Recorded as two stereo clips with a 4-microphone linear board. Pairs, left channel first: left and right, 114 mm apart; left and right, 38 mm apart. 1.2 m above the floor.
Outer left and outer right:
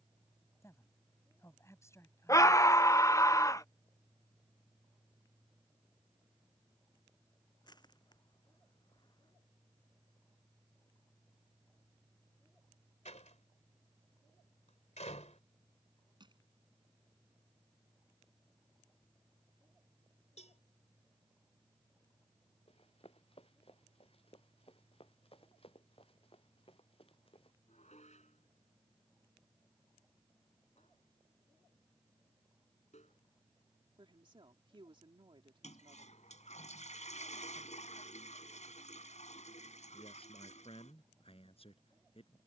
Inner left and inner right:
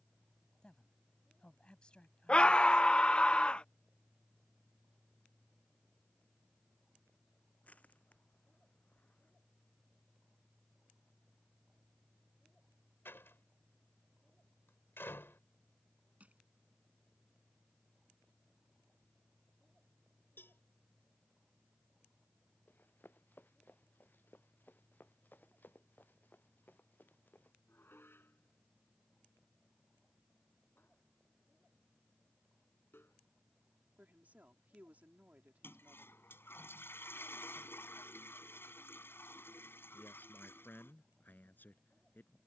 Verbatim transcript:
seven of abstract ah! For himself, he was annoyed at his mother. Yes, my friend, I answered. It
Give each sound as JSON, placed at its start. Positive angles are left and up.
{"t": 0.6, "sound": "a man speaking", "side_deg": 25}
{"t": 2.3, "sound": "a scream", "side_deg": 30}
{"t": 7.6, "sound": "crushing", "side_deg": 40}
{"t": 13.1, "sound": "a door slam", "side_deg": 85}
{"t": 16.2, "sound": "crushing", "side_deg": -40}
{"t": 20.4, "sound": "a cowbell", "side_deg": 80}
{"t": 22.7, "sound": "running footsteps", "side_deg": 60}
{"t": 27.7, "sound": "dishes clattering", "side_deg": 85}
{"t": 34.0, "sound": "a woman speaking", "side_deg": -50}
{"t": 35.6, "sound": "a toilet flushing", "side_deg": 90}
{"t": 39.9, "sound": "a man speaking", "side_deg": 55}